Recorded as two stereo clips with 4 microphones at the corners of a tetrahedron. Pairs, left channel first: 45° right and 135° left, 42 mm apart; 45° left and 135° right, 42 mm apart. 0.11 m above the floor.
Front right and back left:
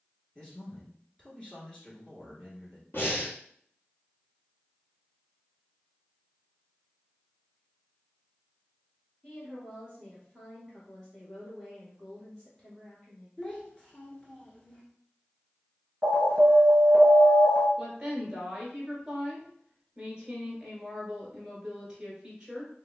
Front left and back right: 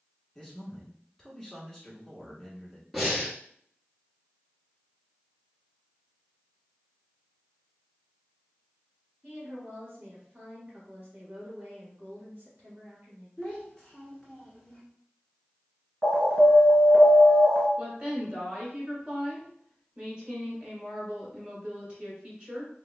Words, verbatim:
This moment, Toby saw Mister Lord enter the He and her walls made a fine couple as they rode away in a golden September afternoon. "What then, Di?" he replied, maintaining a marble immobility of feature.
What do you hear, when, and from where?
0.3 s a man speaking: 25° right, 1.2 m
2.9 s breathing: 50° right, 0.9 m
9.2 s a woman speaking: 130° right, 1.5 m
13.4 s a child speaking: 20° right, 1.0 m
16.0 s an alarm: 35° left, 1.7 m
17.8 s a woman speaking: 165° right, 1.3 m